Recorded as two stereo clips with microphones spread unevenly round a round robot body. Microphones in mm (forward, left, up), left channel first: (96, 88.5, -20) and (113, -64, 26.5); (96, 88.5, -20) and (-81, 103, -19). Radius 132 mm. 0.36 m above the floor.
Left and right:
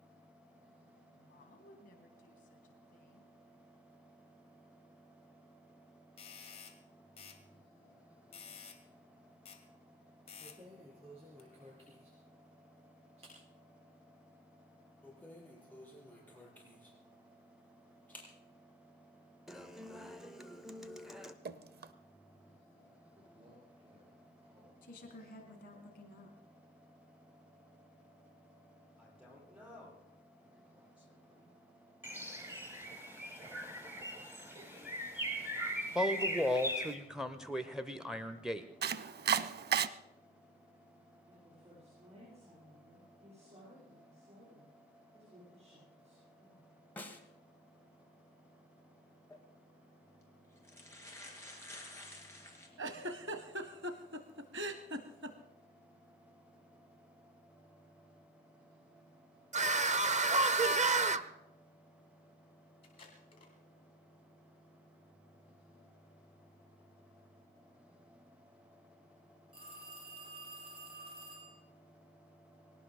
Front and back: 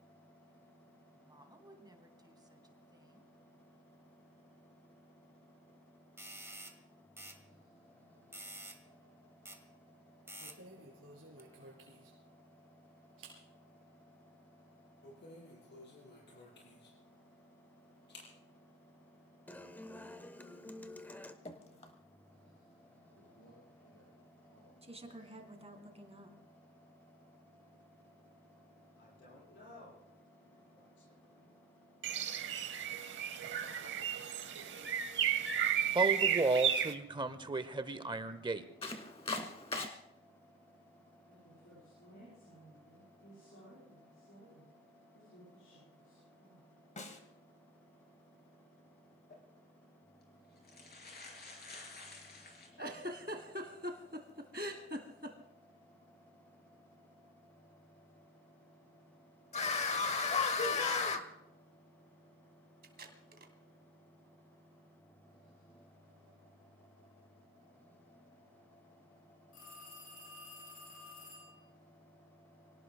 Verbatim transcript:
Mama would never do such a thing. Opening and closing my car keys. Opening and closing my car keys. She shook her head without looking up. I don't know. Follow the wall till you come to a heavy iron gate.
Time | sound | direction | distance
1.2 | a woman speaking | 110° left | 3 m
6.2 | a doorbell | 100° left | 2.0 m
10.4 | keys jangling | 155° right | 4 m
15.0 | keys jangling | 15° left | 6 m
19.5 | a guitar | 55° left | 1.1 m
21.4 | dripping | 65° right | 0.9 m
23.1 | a man speaking | 30° right | 8 m
24.8 | a woman speaking | 120° left | 3 m
29.0 | a man speaking | straight ahead | 9.5 m
32.0 | a bird | 175° right | 0.9 m
36.0 | a man speaking | 155° left | 0.8 m
38.8 | chopping | 75° right | 0.6 m
41.3 | a woman speaking | 35° right | 9 m
47.0 | a snare drum | 35° left | 2 m
49.3 | crumpling | 25° left | 5 m
52.8 | a giggle | 125° right | 0.9 m
59.5 | a scream | 40° right | 1.0 m
62.8 | tape being pulled | 150° left | 2.5 m
69.5 | a phone ringing | 30° right | 9.5 m